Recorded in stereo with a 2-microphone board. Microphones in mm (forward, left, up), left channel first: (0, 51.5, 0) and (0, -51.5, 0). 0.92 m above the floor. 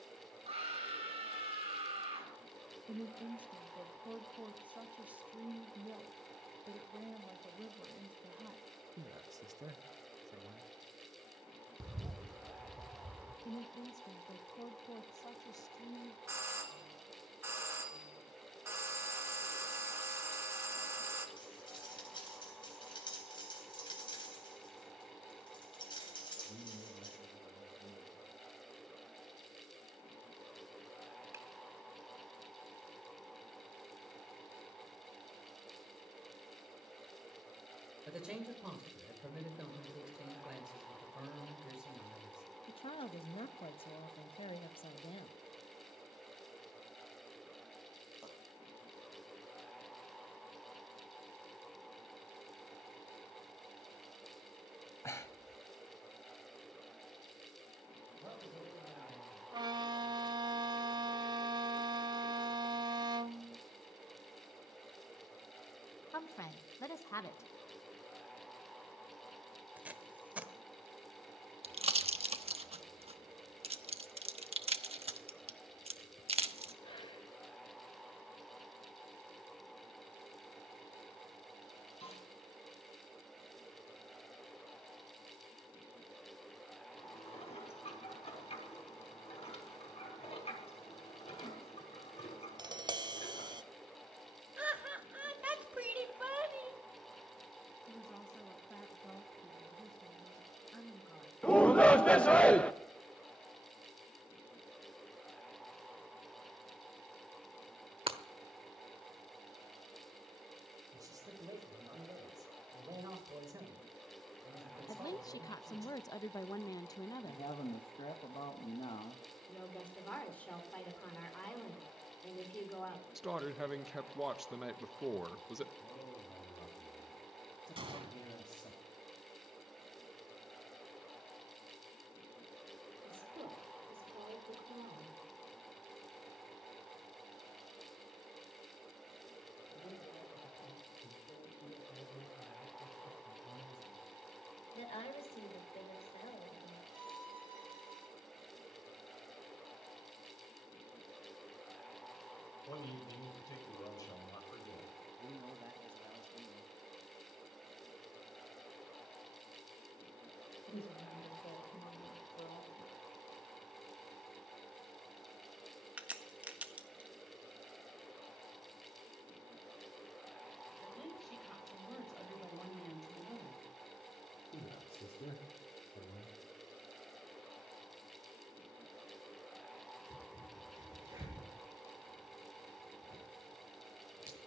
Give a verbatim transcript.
In an instant the poured forth such a stream of milk that it ran like a river into the hut. "Here, sister," said I. In an instant there poured forth such a stream. But the change of posture had permitted Duncan to exchange glances with the firm and piercing eyes. The child is not quite so often carried upside down. What was all the noise? Come, Frank, let us have it. There was also a fat dog here whose name was Ermengarde. She slipped away from him unawares and ran off towards home. And as he couldn't At length she caught some words uttered by one man to another. Having the strap about me now. No guest of ours shall fight upon our island. And if you go out... Started having kept watch the night before, was it? Oh, the ruffian. To come here and sup. This book is called The Clod. The weird walk of the talk between poor Gia Alva and Victor Clifton amazed me. That I receive a bit of salary for my... One evening in particular I shall not forget. You know that as well as anyone. It is a wonderful mother for all of you. At length she caught some words uttered by one man to another. Here, sister, said one.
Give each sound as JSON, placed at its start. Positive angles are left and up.
{"t": 0.5, "sound": "a scream", "side_deg": -80, "distance_m": 10.0}
{"t": 2.9, "sound": "a woman speaking", "side_deg": -15, "distance_m": 1.1}
{"t": 9.0, "sound": "a man speaking", "side_deg": -35, "distance_m": 0.7}
{"t": 11.8, "sound": "a bird", "side_deg": -25, "distance_m": 0.7}
{"t": 13.4, "sound": "a woman speaking", "side_deg": 35, "distance_m": 0.9}
{"t": 16.3, "sound": "a doorbell", "side_deg": -25, "distance_m": 2.0}
{"t": 21.4, "sound": "cutlery clinking", "side_deg": 50, "distance_m": 3.5}
{"t": 26.4, "sound": "a man speaking", "side_deg": -40, "distance_m": 10.0}
{"t": 31.3, "sound": "a finger snap", "side_deg": -30, "distance_m": 2.0}
{"t": 38.1, "sound": "a man speaking", "side_deg": -5, "distance_m": 3.5}
{"t": 42.7, "sound": "a woman speaking", "side_deg": 65, "distance_m": 0.8}
{"t": 48.2, "sound": "a pop", "side_deg": -5, "distance_m": 9.0}
{"t": 55.0, "sound": "breathing", "side_deg": 30, "distance_m": 0.8}
{"t": 58.2, "sound": "a man speaking", "side_deg": -20, "distance_m": 6.5}
{"t": 59.5, "sound": "a violin", "side_deg": -45, "distance_m": 0.5}
{"t": 66.1, "sound": "a woman speaking", "side_deg": 30, "distance_m": 0.8}
{"t": 69.8, "sound": "tape being pulled", "side_deg": -15, "distance_m": 1.1}
{"t": 71.6, "sound": "a pop", "side_deg": -75, "distance_m": 1.0}
{"t": 76.8, "sound": "whispering", "side_deg": 55, "distance_m": 1.0}
{"t": 82.0, "sound": "a snare drum", "side_deg": 70, "distance_m": 5.0}
{"t": 87.0, "sound": "dishes clattering", "side_deg": 85, "distance_m": 5.0}
{"t": 92.6, "sound": "tapping", "side_deg": -45, "distance_m": 0.5}
{"t": 94.6, "sound": "laughter", "side_deg": -15, "distance_m": 1.6}
{"t": 97.9, "sound": "a woman speaking", "side_deg": 15, "distance_m": 1.7}
{"t": 101.4, "sound": "a shout", "side_deg": 10, "distance_m": 0.7}
{"t": 108.1, "sound": "breaking glass", "side_deg": -65, "distance_m": 1.2}
{"t": 110.9, "sound": "a man speaking", "side_deg": -35, "distance_m": 3.5}
{"t": 114.9, "sound": "a woman speaking", "side_deg": 35, "distance_m": 0.5}
{"t": 117.2, "sound": "a man speaking", "side_deg": 60, "distance_m": 0.9}
{"t": 119.5, "sound": "a woman speaking", "side_deg": 15, "distance_m": 3.0}
{"t": 123.2, "sound": "a man speaking", "side_deg": -5, "distance_m": 0.8}
{"t": 125.8, "sound": "a man speaking", "side_deg": 40, "distance_m": 2.0}
{"t": 127.8, "sound": "a gunshot", "side_deg": -60, "distance_m": 1.8}
{"t": 133.0, "sound": "a woman speaking", "side_deg": -65, "distance_m": 3.5}
{"t": 139.7, "sound": "a man speaking", "side_deg": 40, "distance_m": 3.0}
{"t": 144.7, "sound": "a woman speaking", "side_deg": 80, "distance_m": 3.0}
{"t": 146.9, "sound": "a violin", "side_deg": -15, "distance_m": 9.5}
{"t": 152.7, "sound": "a man speaking", "side_deg": 40, "distance_m": 4.5}
{"t": 155.2, "sound": "a man speaking", "side_deg": -20, "distance_m": 1.2}
{"t": 160.7, "sound": "a woman speaking", "side_deg": 75, "distance_m": 3.5}
{"t": 166.0, "sound": "a crack", "side_deg": -15, "distance_m": 1.5}
{"t": 170.8, "sound": "a woman speaking", "side_deg": 0, "distance_m": 5.5}
{"t": 174.5, "sound": "a man speaking", "side_deg": 70, "distance_m": 2.0}
{"t": 180.1, "sound": "a crack", "side_deg": -30, "distance_m": 9.5}